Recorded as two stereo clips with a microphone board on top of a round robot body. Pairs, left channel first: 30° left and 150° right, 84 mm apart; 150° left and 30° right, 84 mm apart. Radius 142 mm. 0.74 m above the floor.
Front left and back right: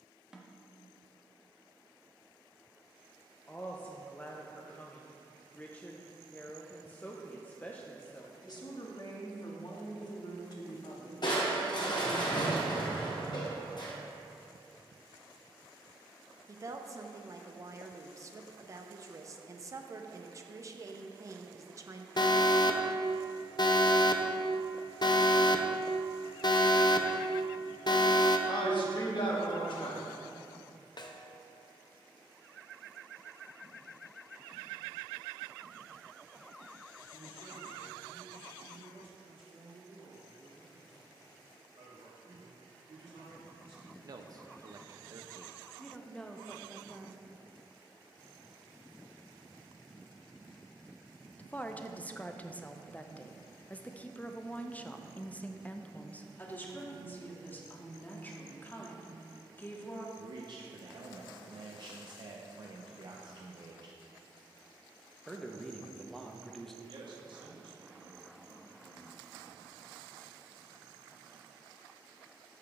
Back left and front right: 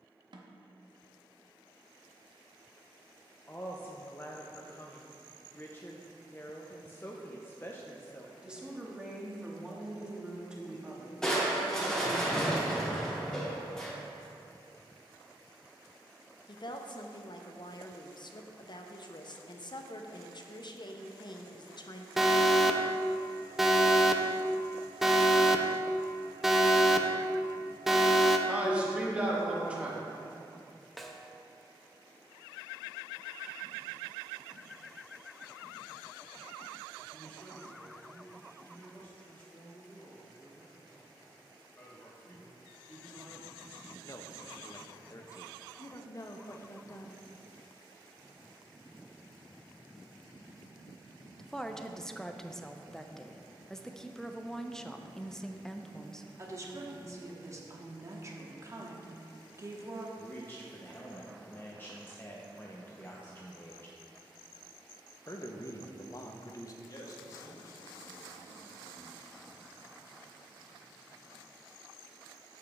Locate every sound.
0.3 s a snare drum: 65° right, 0.7 m
3.5 s a woman speaking: 95° left, 0.6 m
8.4 s a woman speaking: 50° left, 1.4 m
11.2 s crushing: 65° left, 1.0 m
16.5 s a woman speaking: 165° left, 0.7 m
22.2 s an alarm: 55° left, 0.5 m
28.5 s a man speaking: 45° left, 1.5 m
31.0 s a snare drum: 60° left, 0.6 m
37.1 s a man speaking: 140° right, 2 m
44.0 s a man speaking: 175° right, 0.5 m
45.8 s a woman speaking: 110° left, 0.6 m
51.4 s a woman speaking: 75° left, 0.5 m
56.4 s a woman speaking: 20° right, 1.2 m
60.2 s a man speaking: 150° right, 0.7 m
65.3 s a man speaking: 115° left, 0.8 m
66.9 s a man speaking: 165° right, 1.4 m